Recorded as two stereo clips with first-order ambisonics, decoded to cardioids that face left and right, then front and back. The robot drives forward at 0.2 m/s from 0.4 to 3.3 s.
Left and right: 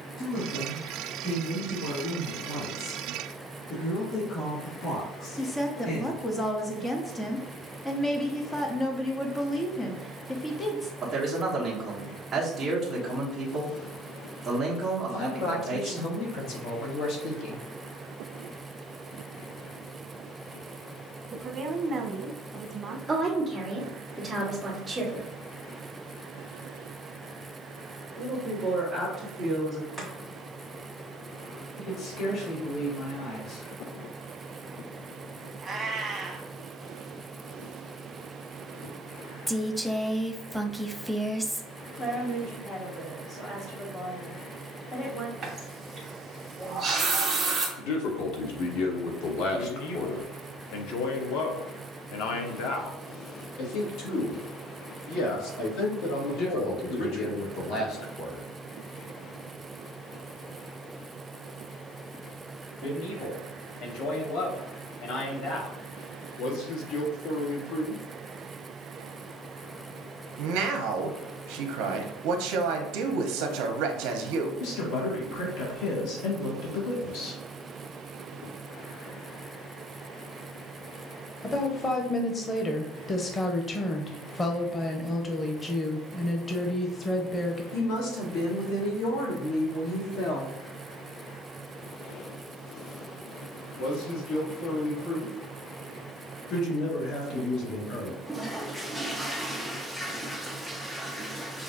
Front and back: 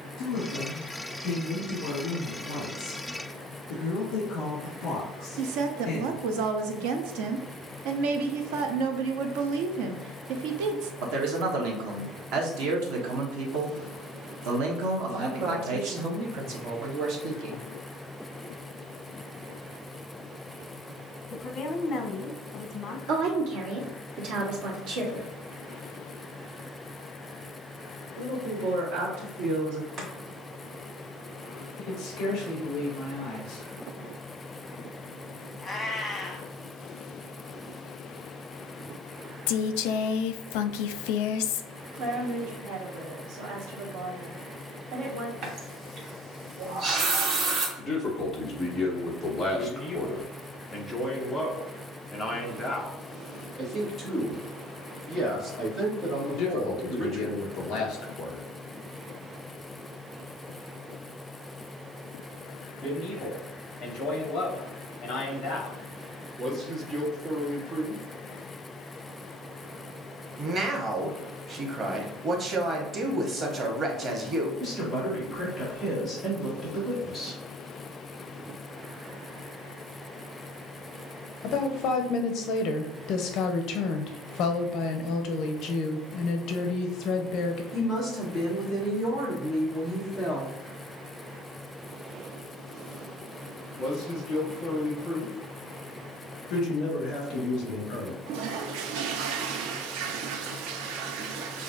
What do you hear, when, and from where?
0.2 s a woman speaking: 35° left, 2.5 m; by 6.4 s 45° left, 1.9 m
5.4 s a woman speaking: 170° left, 0.7 m
11.0 s a man speaking: 165° right, 1.4 m
15.0 s a man speaking: 135° left, 1.1 m
21.3 s a woman speaking: 35° right, 0.6 m
23.1 s a woman speaking: 175° right, 1.8 m
28.2 s a woman speaking: 175° left, 1.9 m
30.0 s chopping: 160° left, 1.6 m
31.8 s a man speaking: 60° left, 1.3 m
35.6 s a cat meowing: 55° right, 0.9 m
39.5 s a woman speaking: straight ahead, 0.5 m
41.9 s a woman speaking: 155° left, 1.5 m
45.4 s a running tap: 165° right, 1.4 m
47.8 s a man speaking: 80° left, 1.2 m
49.6 s a man speaking: 85° left, 0.9 m
53.6 s a man speaking: 110° left, 1.5 m
56.3 s a man speaking: 40° left, 2.0 m
62.8 s a man speaking: 55° left, 1.8 m
66.4 s a man speaking: 115° left, 1.4 m
70.4 s a man speaking: 115° right, 1.0 m
74.6 s a woman speaking: 95° left, 1.4 m
81.4 s a woman speaking: 25° left, 0.6 m
87.7 s a woman speaking: 105° left, 1.8 m
93.8 s a man speaking: 50° left, 1.7 m
96.5 s a man speaking: 50° left, 2 m
98.3 s a toilet flushing: 175° left, 0.5 m